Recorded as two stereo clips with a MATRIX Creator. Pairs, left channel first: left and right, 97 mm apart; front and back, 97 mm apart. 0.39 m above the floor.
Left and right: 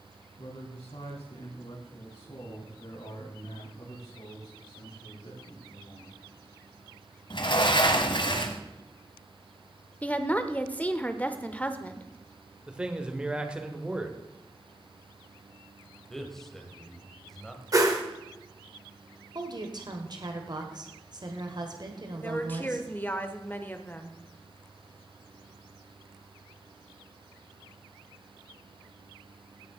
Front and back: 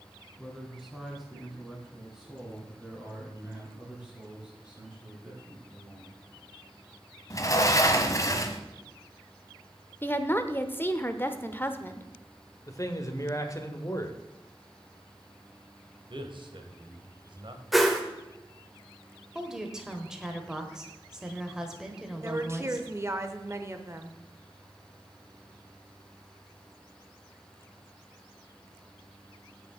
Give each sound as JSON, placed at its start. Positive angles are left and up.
{"t": 0.4, "sound": "a man speaking", "azimuth_deg": 90, "distance_m": 3.5}
{"t": 7.3, "sound": "a sliding door", "azimuth_deg": 55, "distance_m": 1.1}
{"t": 10.0, "sound": "a woman speaking", "azimuth_deg": 35, "distance_m": 0.8}
{"t": 12.7, "sound": "a man speaking", "azimuth_deg": -20, "distance_m": 1.2}
{"t": 16.1, "sound": "a man speaking", "azimuth_deg": 175, "distance_m": 1.7}
{"t": 17.7, "sound": "a whoosh", "azimuth_deg": -90, "distance_m": 1.4}
{"t": 19.4, "sound": "a woman speaking", "azimuth_deg": -100, "distance_m": 1.3}
{"t": 22.2, "sound": "a woman speaking", "azimuth_deg": 145, "distance_m": 1.0}